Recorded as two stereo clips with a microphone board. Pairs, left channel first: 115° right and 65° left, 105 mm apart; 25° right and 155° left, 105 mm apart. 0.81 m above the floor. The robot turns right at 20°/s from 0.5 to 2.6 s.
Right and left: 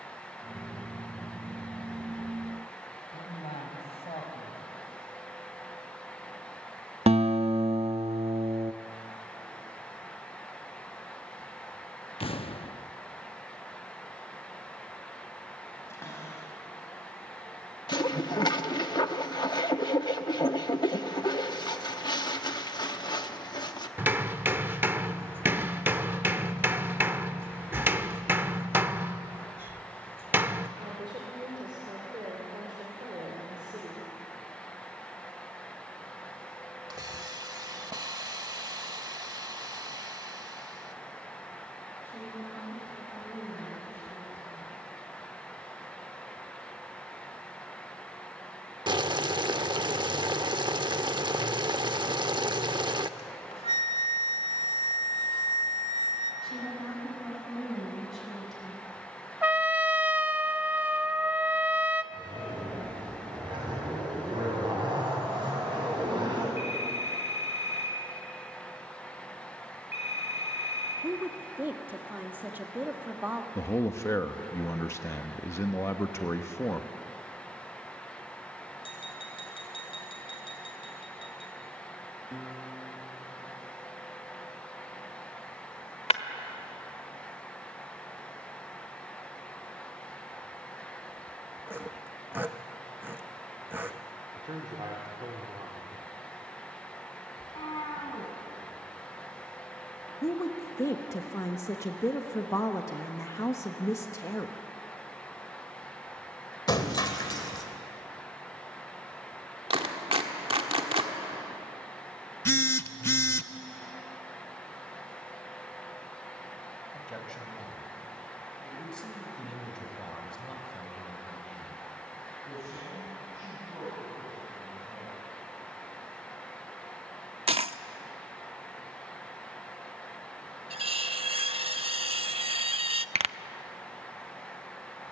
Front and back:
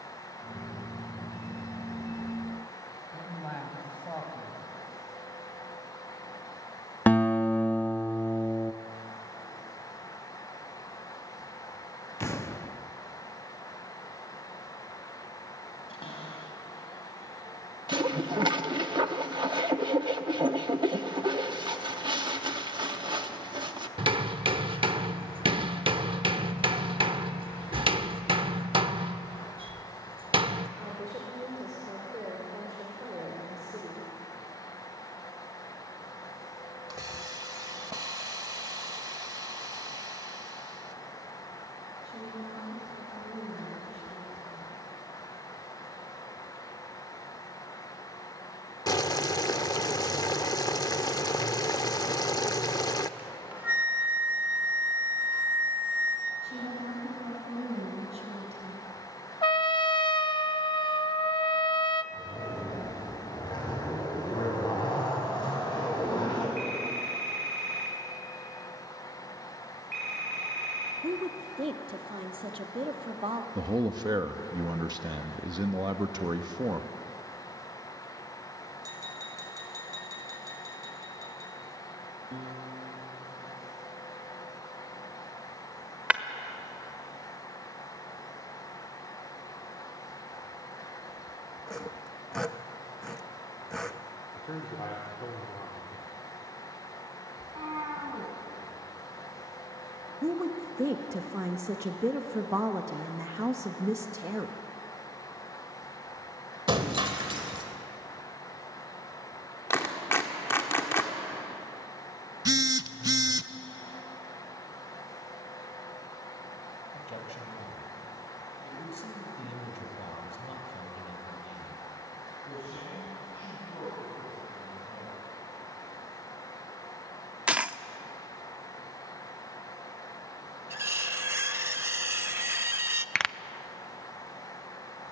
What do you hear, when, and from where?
3.1 s a man speaking: 100° right, 4 m
7.1 s a guitar: 50° left, 0.5 m
12.2 s an explosion: 85° right, 0.5 m
15.9 s a cupboard door: 50° right, 4 m
17.9 s dishes clattering: 160° right, 0.8 m
24.0 s hammering: 135° left, 0.6 m
30.8 s a woman speaking: 105° left, 3.5 m
36.9 s a hiss: 110° left, 0.9 m
42.0 s a woman speaking: 170° left, 7 m
48.9 s boiling: 30° left, 0.7 m
53.2 s a flute: 130° right, 1.9 m
56.4 s a woman speaking: 160° left, 7 m
59.4 s a trumpet: 5° right, 0.6 m
62.1 s a zipper: 25° left, 7 m
66.6 s a phone ringing: 105° right, 7.5 m
71.0 s a woman speaking: 135° left, 1.5 m
73.5 s a man speaking: 170° right, 0.9 m
78.8 s tapping: 145° right, 6 m
82.3 s a guitar: 150° left, 2.5 m
86.1 s breaking glass: 125° right, 1.3 m
91.7 s sawing: 55° left, 0.8 m
94.4 s a man speaking: 25° left, 2 m
97.4 s a cat meowing: 155° right, 3.5 m
100.2 s a woman speaking: 155° right, 1.1 m
106.7 s breaking glass: 165° right, 2.5 m
109.7 s a clap: 45° left, 1.8 m
112.5 s a phone buzzing: 165° right, 0.6 m
116.9 s a man speaking: 30° right, 3.5 m
122.5 s a man speaking: 5° left, 6.5 m
127.5 s a dropped coin: 80° left, 0.5 m
130.7 s cutlery clinking: 90° left, 0.5 m
133.2 s a pop: 60° left, 0.5 m